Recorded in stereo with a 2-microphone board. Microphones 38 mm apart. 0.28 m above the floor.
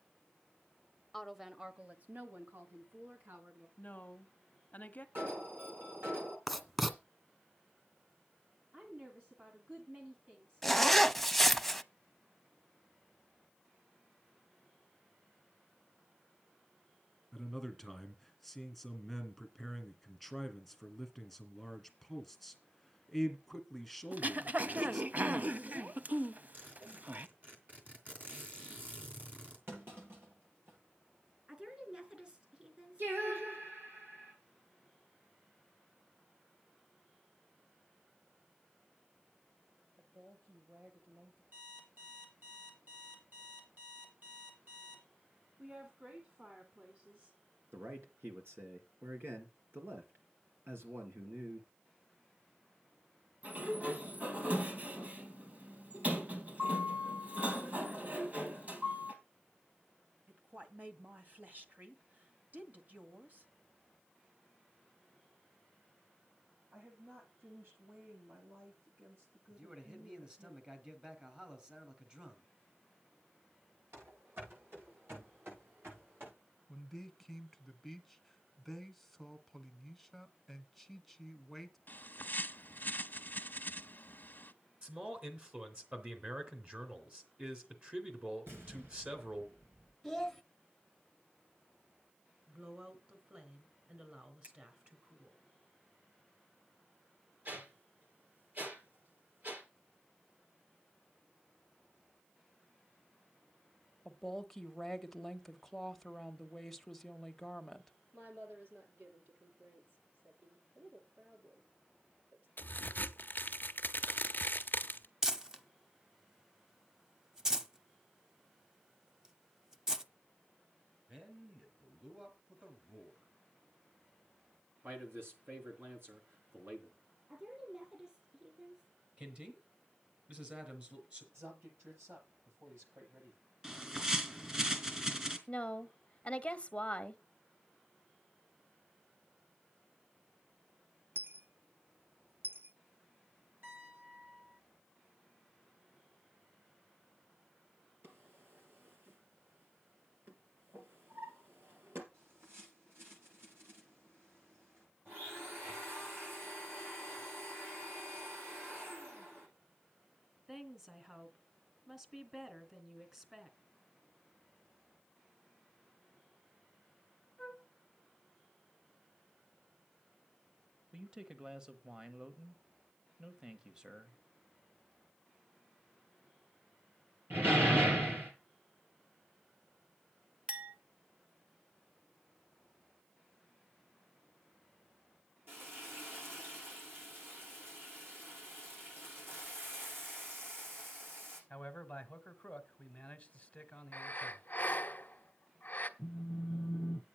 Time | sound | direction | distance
1.1 | a woman speaking | 10° left (ahead or behind) | 0.9 m
3.8 | a woman speaking | 45° left (ahead or behind) | 1.2 m
5.2 | an alarm | 70° right (ahead or behind) | 4.5 m
6.5 | writing | 5° right (ahead or behind) | 1.5 m
8.7 | a woman speaking | 50° right (ahead or behind) | 2.5 m
10.6 | a zipper | 5° left (ahead or behind) | 0.6 m
17.3 | a man speaking | 5° right (ahead or behind) | 1.6 m
24.1 | throat clearing | 45° right (ahead or behind) | 0.5 m
26.5 | a zipper | 50° right (ahead or behind) | 3 m
29.7 | a clunk | 80° right | 9 m
31.5 | a woman speaking | 30° right (ahead or behind) | 4.5 m
33.0 | singing | 80° right | 4 m
40.0 | a woman speaking | 80° right | 9 m
41.5 | an alarm clock | 50° right (ahead or behind) | 3.5 m
45.6 | a woman speaking | 40° right (ahead or behind) | 2.5 m
47.7 | a man speaking | 75° right (ahead or behind) | 3 m
53.4 | a sliding door | 45° right (ahead or behind) | 4 m
60.3 | a woman speaking | 45° right (ahead or behind) | 2.0 m
66.7 | a woman speaking | 80° right | 9.5 m
69.5 | a man speaking | 30° right (ahead or behind) | 3 m
73.9 | running footsteps | 85° right | 9.5 m
76.7 | a man speaking | centre (ahead or behind) | 1.5 m
81.9 | a bird | 50° left (ahead or behind) | 0.9 m
84.8 | a man speaking | 40° right (ahead or behind) | 3 m
88.5 | an explosion | 75° right (ahead or behind) | 3.5 m
90.0 | a child speaking | 5° left (ahead or behind) | 0.7 m
92.5 | a woman speaking | 35° right (ahead or behind) | 3.5 m
94.4 | a finger snap | 45° right (ahead or behind) | 1.6 m
97.5 | a whoosh | 50° right (ahead or behind) | 4 m
104.0 | a woman speaking | 5° left (ahead or behind) | 1.0 m
108.1 | a woman speaking | 65° right (ahead or behind) | 5.5 m
112.6 | a crack | 55° left (ahead or behind) | 0.9 m
115.2 | crumpling | 15° right (ahead or behind) | 0.9 m
121.1 | a man speaking | 30° right (ahead or behind) | 3 m
124.8 | a man speaking | 65° right (ahead or behind) | 4 m
127.3 | a woman speaking | 25° right (ahead or behind) | 3.5 m
129.2 | a woman speaking | 40° right (ahead or behind) | 4.5 m
131.3 | a man speaking | 85° right | 9.5 m
133.6 | a bird | 20° right (ahead or behind) | 3 m
135.5 | a woman speaking | 35° left (ahead or behind) | 1.2 m
141.2 | a dropped coin | 70° right (ahead or behind) | 0.7 m
143.6 | a piano | 80° right | 10 m
148.0 | a drawer | 75° right (ahead or behind) | 3 m
152.1 | a bird | 80° right | 9.5 m
155.1 | a blender | 75° right (ahead or behind) | 9 m
160.5 | a woman speaking | 15° right (ahead or behind) | 2 m
167.4 | a flute | centre (ahead or behind) | 1.4 m
170.9 | a man speaking | 20° right (ahead or behind) | 1.0 m
177.3 | a door slam | 80° right | 4 m
180.5 | a clink | 30° right (ahead or behind) | 1.1 m
185.5 | frying | 65° right (ahead or behind) | 7.5 m
191.5 | a man speaking | 35° left (ahead or behind) | 1.5 m
193.9 | breathing | 50° left (ahead or behind) | 1.1 m
196.0 | a phone buzzing | 30° left (ahead or behind) | 0.7 m